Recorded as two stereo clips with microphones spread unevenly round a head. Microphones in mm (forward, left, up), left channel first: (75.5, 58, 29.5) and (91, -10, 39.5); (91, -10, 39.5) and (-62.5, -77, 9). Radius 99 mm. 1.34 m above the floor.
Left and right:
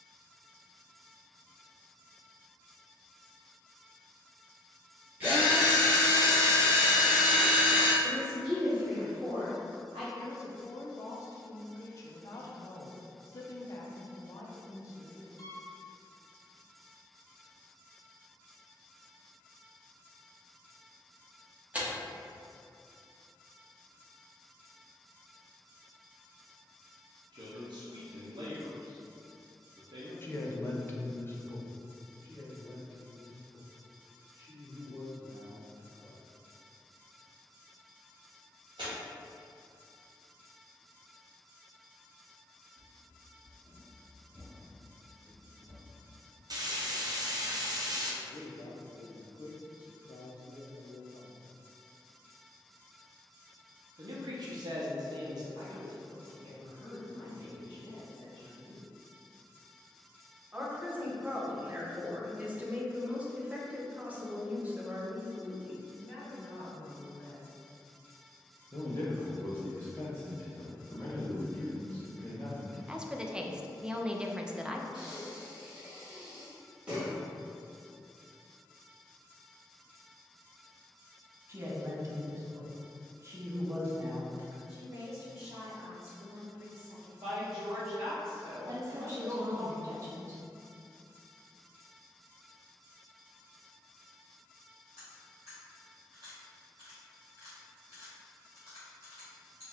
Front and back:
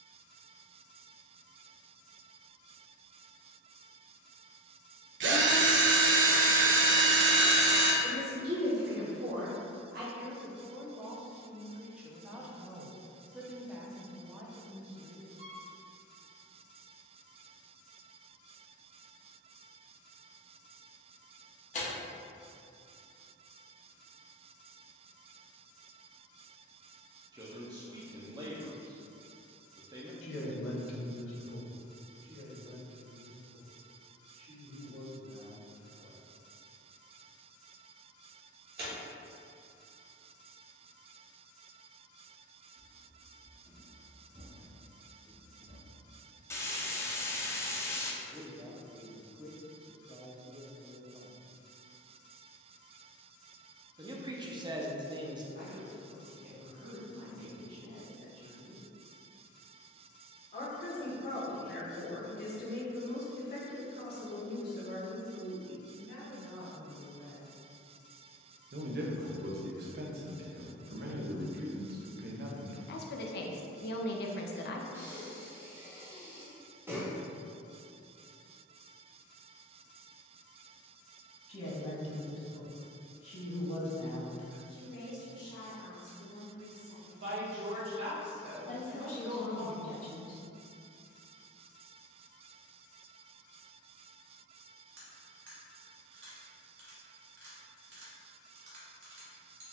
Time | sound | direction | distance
5.2 | a drill | 155° right | 0.6 m
8.0 | a woman speaking | 130° right | 1.3 m
10.1 | a woman speaking | 130° left | 0.5 m
15.4 | a violin | 50° left | 1.1 m
21.7 | tearing paper | 15° right | 1.0 m
27.3 | a man speaking | 95° right | 0.6 m
30.2 | a man speaking | 45° left | 0.7 m
32.2 | a man speaking | 160° right | 1.9 m
38.8 | tearing paper | 130° right | 1.1 m
42.8 | running footsteps | 50° left | 1.8 m
46.5 | frying | 55° right | 0.7 m
48.2 | a man speaking | 120° left | 0.6 m
54.0 | a man speaking | 100° right | 0.6 m
55.5 | a woman speaking | 155° left | 1.3 m
60.5 | a woman speaking | 10° right | 1.1 m
66.0 | a woman speaking | 10° left | 1.6 m
68.7 | a man speaking | 170° left | 0.6 m
72.9 | a woman speaking | 5° left | 0.6 m
74.9 | breathing | 75° right | 1.1 m
81.5 | a man speaking | 30° right | 1.3 m
84.7 | a woman speaking | 20° right | 1.2 m
87.2 | a woman speaking | 155° right | 1.6 m
88.7 | a woman speaking | 25° right | 0.6 m
95.0 | cutlery clinking | 145° right | 1.3 m